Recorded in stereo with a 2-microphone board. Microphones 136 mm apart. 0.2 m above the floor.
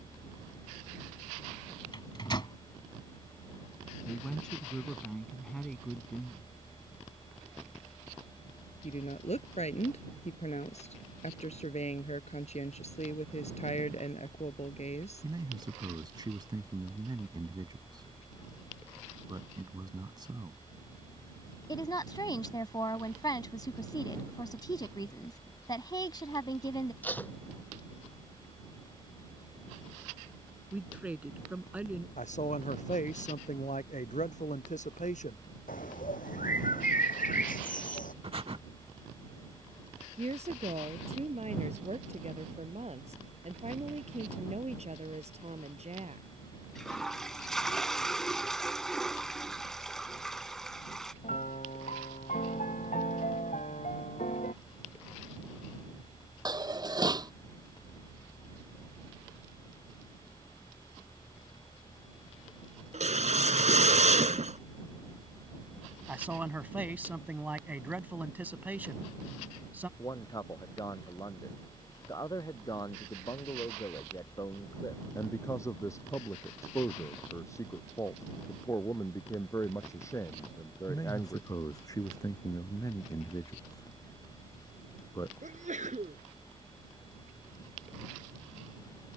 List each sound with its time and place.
1.9 s a microwave: 35° left (ahead or behind)
4.0 s a woman speaking: 5° left (ahead or behind)
8.8 s a woman speaking: 55° left (ahead or behind)
15.2 s a man speaking: 30° right (ahead or behind)
21.7 s a woman speaking: 30° left (ahead or behind)
27.0 s tape being pulled: 10° left (ahead or behind)
30.7 s a woman speaking: 10° right (ahead or behind)
32.2 s a man speaking: 60° left (ahead or behind)
35.7 s a bird: 80° left
38.2 s breathing: 45° right (ahead or behind)
40.2 s a woman speaking: 55° right (ahead or behind)
46.8 s a toilet flushing: 5° left (ahead or behind)
51.2 s a piano: 65° left (ahead or behind)
56.5 s dishes clattering: 30° right (ahead or behind)
62.9 s a whoosh: 60° right (ahead or behind)
66.1 s a man speaking: 10° right (ahead or behind)
70.0 s a man speaking: 30° left (ahead or behind)
75.2 s a man speaking: 20° left (ahead or behind)
80.9 s a man speaking: 25° left (ahead or behind)
85.4 s a sneeze: 65° right (ahead or behind)